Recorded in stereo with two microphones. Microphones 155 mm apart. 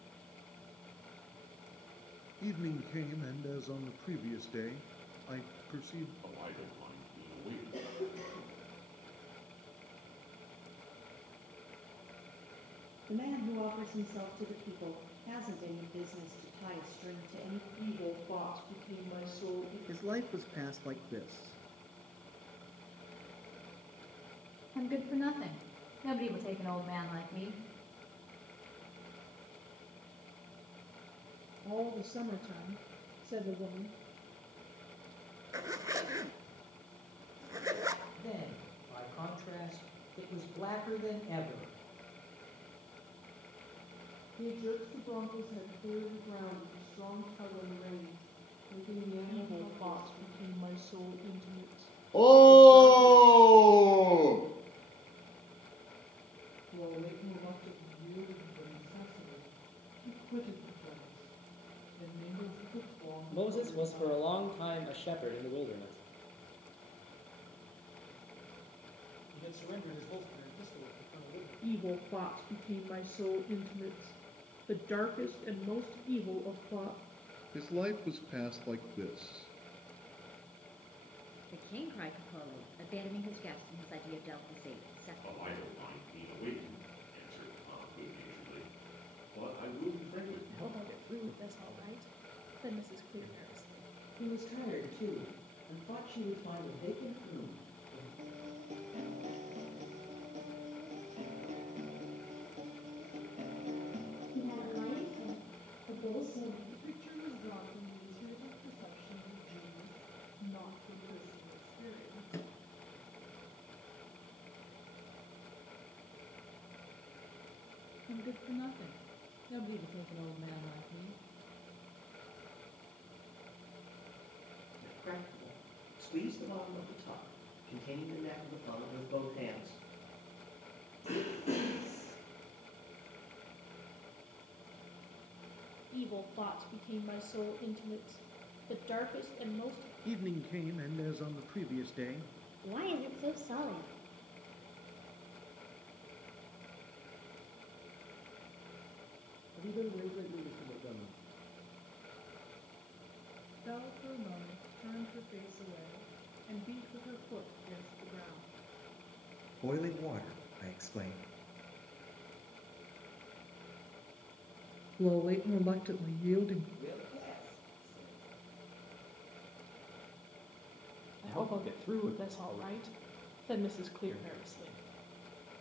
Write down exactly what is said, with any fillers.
Evening came, and as on the previous day, I perceived... Oh, I don't mind being awake. The man who offers himself to the people hasn't any business to tie a string to any evil thought between my soul. His life was passed like this. I'm good for nothing. Nobody will take an old man like me. All the summertime, said the woman. Then, by contrast, it was blacker than ever. He jerks the bronco's head clear of the ground with a strong tug on the reins, making the evil thoughts between my soul intimate. Oh! While making much of the beauty of the necessity, he quitted the place and mingled with the throng. Moses was for a long time a shepherd in the wilderness. He had surrendered his holster and pistol to Colonel Woodman. Evil thoughts became my soul intimate, the darkest and most evil of thought. His life was passed like this. The king, cried Capolo, abandoning his guest and his idea of delicacy. Oh, I don't mind being awakened, answered Tom good-naturedly. But I will be frank with you. I hope I'll get through with this all right, said Missus Clear nervously. He was tired, too, and thought she would find a vacant room. He had a lion's head, a bull's horn. The picture was drawn from the intuitive perception of genius, not from personal experience. I'm good for nothing. Nobody will take an old man like me. If practical, squeeze the bottom of the tub, containing the neck of the funnel with both hands. Evil thoughts became my soul intimate, the darkest and most... Evening came, and as on the previous day... Why is it so solid? Have you been away lately, Mister McDonald? Belle, for a moment, turned her face away and beat with her foot against the ground. Boiling water, I exclaimed. Lowell ate reluctantly, yielding. Well, yes, he said. I hope I'll get through with this all right, said Missus Clear nervously.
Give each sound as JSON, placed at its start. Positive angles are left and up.
{"t": 2.4, "sound": "a man speaking", "side_deg": 20, "distance_m": 1.2}
{"t": 6.2, "sound": "a man speaking", "side_deg": -40, "distance_m": 3.5}
{"t": 7.7, "sound": "a cough", "side_deg": 55, "distance_m": 6.0}
{"t": 13.1, "sound": "a woman speaking", "side_deg": -60, "distance_m": 2.5}
{"t": 17.8, "sound": "a woman speaking", "side_deg": 70, "distance_m": 3.5}
{"t": 19.9, "sound": "a man speaking", "side_deg": -15, "distance_m": 1.2}
{"t": 24.8, "sound": "a woman speaking", "side_deg": 15, "distance_m": 4.0}
{"t": 31.6, "sound": "a woman speaking", "side_deg": -30, "distance_m": 1.7}
{"t": 35.5, "sound": "a zipper", "side_deg": -20, "distance_m": 0.8}
{"t": 38.1, "sound": "a man speaking", "side_deg": 25, "distance_m": 6.0}
{"t": 44.4, "sound": "a woman speaking", "side_deg": 30, "distance_m": 3.5}
{"t": 49.3, "sound": "a woman speaking", "side_deg": -40, "distance_m": 3.5}
{"t": 52.1, "sound": "a shout", "side_deg": 30, "distance_m": 2.5}
{"t": 56.7, "sound": "a woman speaking", "side_deg": 70, "distance_m": 8.5}
{"t": 63.3, "sound": "a man speaking", "side_deg": 45, "distance_m": 2.5}
{"t": 69.3, "sound": "a man speaking", "side_deg": 55, "distance_m": 3.5}
{"t": 71.6, "sound": "a woman speaking", "side_deg": 10, "distance_m": 1.3}
{"t": 77.5, "sound": "a man speaking", "side_deg": -5, "distance_m": 1.5}
{"t": 81.5, "sound": "a woman speaking", "side_deg": 10, "distance_m": 1.8}
{"t": 85.2, "sound": "a man speaking", "side_deg": 60, "distance_m": 9.5}
{"t": 90.5, "sound": "a woman speaking", "side_deg": -25, "distance_m": 2.5}
{"t": 94.2, "sound": "a woman speaking", "side_deg": 55, "distance_m": 8.0}
{"t": 98.2, "sound": "a guitar", "side_deg": -50, "distance_m": 3.5}
{"t": 104.3, "sound": "a woman speaking", "side_deg": 60, "distance_m": 7.5}
{"t": 106.7, "sound": "a woman speaking", "side_deg": 70, "distance_m": 8.0}
{"t": 112.3, "sound": "a microwave", "side_deg": 20, "distance_m": 1.5}
{"t": 118.1, "sound": "a woman speaking", "side_deg": 30, "distance_m": 1.5}
{"t": 124.8, "sound": "a man speaking", "side_deg": 80, "distance_m": 9.5}
{"t": 131.0, "sound": "throat clearing", "side_deg": 45, "distance_m": 3.0}
{"t": 135.9, "sound": "a woman speaking", "side_deg": 60, "distance_m": 2.5}
{"t": 140.1, "sound": "a man speaking", "side_deg": -10, "distance_m": 1.3}
{"t": 142.6, "sound": "a woman speaking", "side_deg": -55, "distance_m": 2.5}
{"t": 149.6, "sound": "a man speaking", "side_deg": 25, "distance_m": 2.0}
{"t": 153.7, "sound": "a woman speaking", "side_deg": 10, "distance_m": 1.8}
{"t": 159.6, "sound": "a man speaking", "side_deg": 15, "distance_m": 2.0}
{"t": 165.0, "sound": "a woman speaking", "side_deg": 10, "distance_m": 1.6}
{"t": 166.8, "sound": "a man speaking", "side_deg": 70, "distance_m": 7.5}
{"t": 171.2, "sound": "a woman speaking", "side_deg": 0, "distance_m": 2.5}